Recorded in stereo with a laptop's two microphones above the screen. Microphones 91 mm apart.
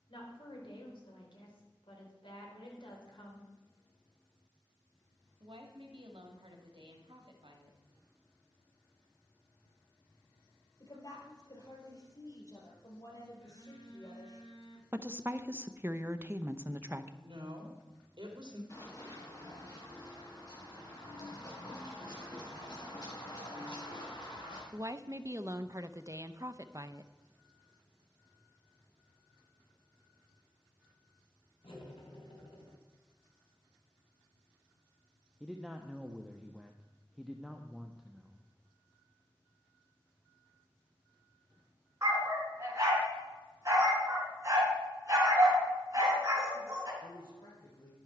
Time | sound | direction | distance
0.1 | a woman speaking | 65° left (ahead or behind) | 4 m
5.4 | a woman speaking | 70° right (ahead or behind) | 2 m
10.8 | a woman speaking | 45° left (ahead or behind) | 4 m
13.4 | a phone buzzing | 65° left (ahead or behind) | 1.9 m
14.9 | a woman speaking | 25° right (ahead or behind) | 0.7 m
17.2 | a woman speaking | 60° right (ahead or behind) | 3 m
18.7 | running footsteps | 35° left (ahead or behind) | 5.5 m
24.7 | a woman speaking | 35° right (ahead or behind) | 0.6 m
31.6 | cutlery clinking | 85° left | 4 m
35.4 | a man speaking | 5° right (ahead or behind) | 0.9 m
42.0 | a dog barking | 35° right (ahead or behind) | 3.5 m
47.0 | a man speaking | 60° left (ahead or behind) | 3.5 m